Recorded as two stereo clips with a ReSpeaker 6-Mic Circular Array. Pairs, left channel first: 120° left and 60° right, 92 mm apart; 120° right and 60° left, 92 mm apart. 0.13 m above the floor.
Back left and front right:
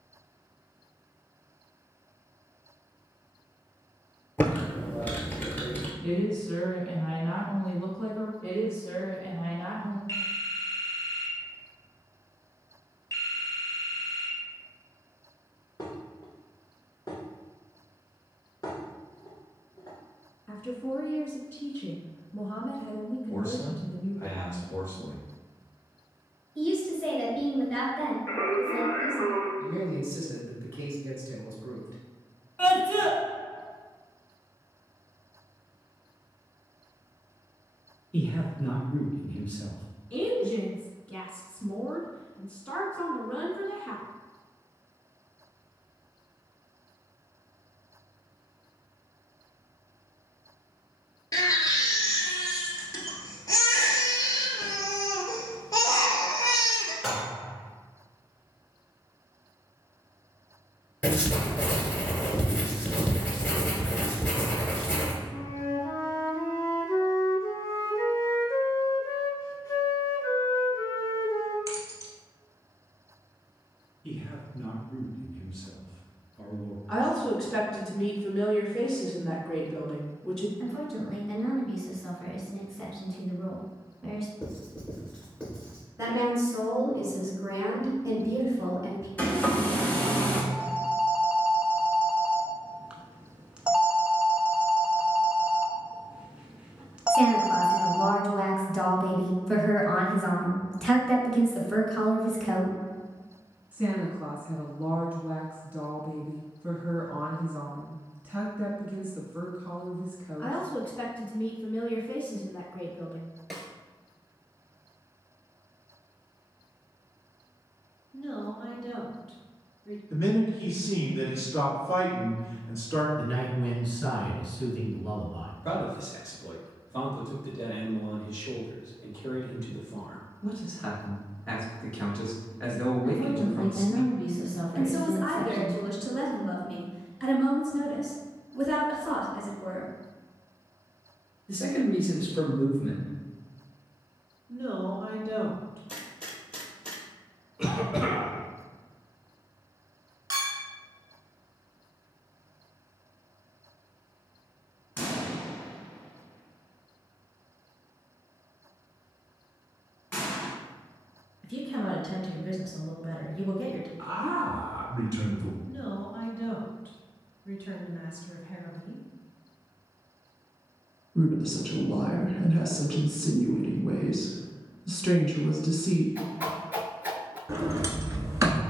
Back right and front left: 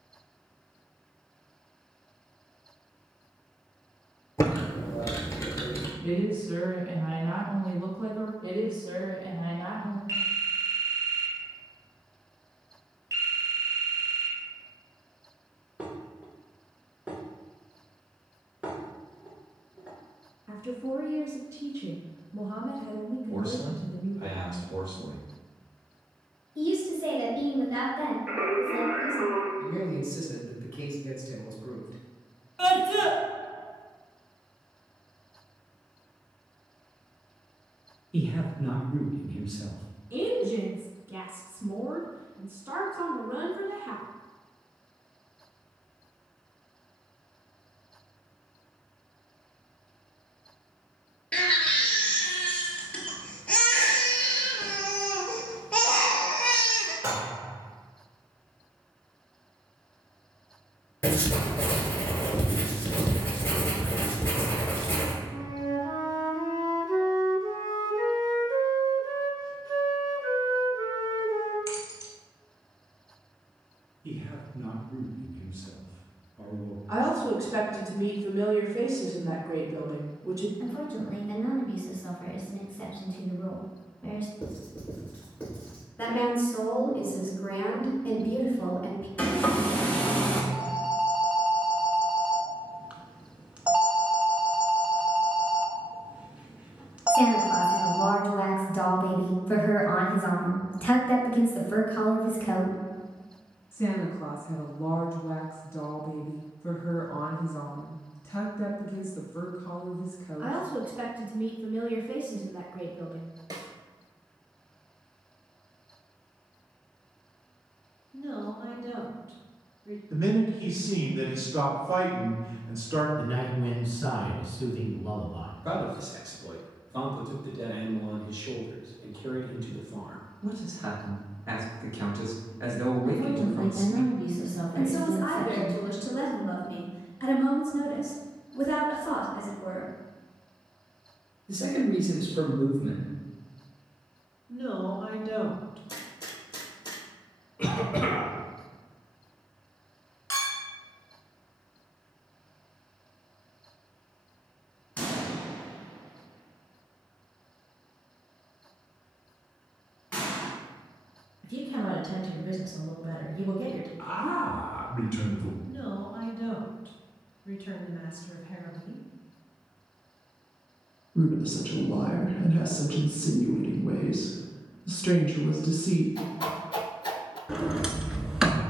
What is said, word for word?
It is, sir, and I not only look like a... It is, sir, and I not only... After four years of teaching, Mohammed had only converted to the new... I asked forcefully. He used to say that being without them was like prison. He merely insisted that the case against him was proved. That's it! He hath not root in himself. Engines, gasps Mord, and starts on the run for the house. He hath not root in himself, our Lord. I also expected to meet familiar faces in that great building, which is... Unfortunately, the non-abusive sufferer is an exception to the rule. There's... That man's soul is as grand and beautiful and peaceful. Santa Claus had a large wax doll baby for her on his arm, tucked up against the fur collar of his coat. Santa Claus had a large wax doll baby for her on his arm, tucked up against the fur collar of his coat. I also expected to meet familiar faces in that great building. No, I don't. The minute he seen that he stopped fighting and started... The night wind sighed a soothing lullaby. Proud of this exploit, Vanka took the dead animal on his shoulders and carried him to the farm. What has happened? Asked the Countess, as though awakened from sleep. And so was I very foolish to let him love me, at a moment's notice, without a thought, as it were. The second reason is for movement. No, I don't. If you come out and tend to your business a little better, you will get your... Ah, return to... No, I don't. Returned the master of Harrowby. Reuben is such a liar and has such insinuating ways. The stranger was deceived.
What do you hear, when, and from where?
4.4 s typing on a keyboard: 170° right, 1.0 m
6.0 s a woman speaking: 50° left, 1.1 m
8.4 s a woman speaking: 65° left, 2.0 m
10.1 s a phone ringing: 90° left, 0.9 m
15.8 s dishes clattering: 125° left, 1.3 m
20.5 s a woman speaking: 75° left, 1.3 m
23.3 s a man speaking: 75° left, 1.8 m
26.6 s a woman speaking: 40° left, 1.8 m
28.3 s singing: 120° left, 1.0 m
29.6 s a man speaking: 90° right, 1.4 m
32.6 s a scream: 145° left, 1.0 m
38.1 s a man speaking: 160° left, 1.2 m
40.1 s a woman speaking: 65° left, 1.2 m
51.3 s a baby crying: 165° left, 1.0 m
57.0 s dishes clattering: 30° left, 1.2 m
61.0 s writing: 175° right, 1.2 m
65.3 s a flute: 80° left, 0.7 m
71.7 s keys jangling: 95° right, 1.1 m
74.0 s a man speaking: 40° left, 1.9 m
76.9 s a woman speaking: 40° left, 1.6 m
80.6 s a woman speaking: 155° right, 1.4 m
84.4 s writing: 175° right, 1.4 m
86.0 s a woman speaking: 70° right, 1.2 m
89.2 s a hair dryer: straight behind, 0.8 m
90.5 s a phone ringing: 5° left, 0.6 m
97.1 s a woman speaking: 160° right, 1.1 m
103.7 s a woman speaking: 110° right, 1.4 m
110.4 s a woman speaking: 90° left, 1.0 m
113.5 s a snare drum: 30° left, 0.8 m
118.1 s a woman speaking: 35° left, 1.7 m
120.1 s a man speaking: 85° left, 1.7 m
123.2 s a man speaking: 175° right, 1.7 m
125.6 s a man speaking: 80° left, 2.0 m
130.4 s a man speaking: 55° left, 1.4 m
133.0 s a woman speaking: 65° left, 1.8 m
134.8 s a woman speaking: 150° right, 1.4 m
141.5 s a man speaking: 55° left, 1.9 m
144.5 s a woman speaking: 40° right, 1.1 m
145.9 s a gunshot: 160° right, 0.9 m
147.6 s a cough: 130° right, 1.5 m
150.3 s a clink: 80° right, 0.9 m
155.0 s a pop: 175° left, 1.7 m
161.4 s a woman speaking: 35° left, 1.9 m
164.0 s a man speaking: 65° right, 1.4 m
165.6 s a woman speaking: straight behind, 1.4 m
171.2 s a woman speaking: 160° right, 1.1 m
176.2 s a whoosh: 125° right, 0.5 m
177.5 s a sliding door: 20° right, 0.6 m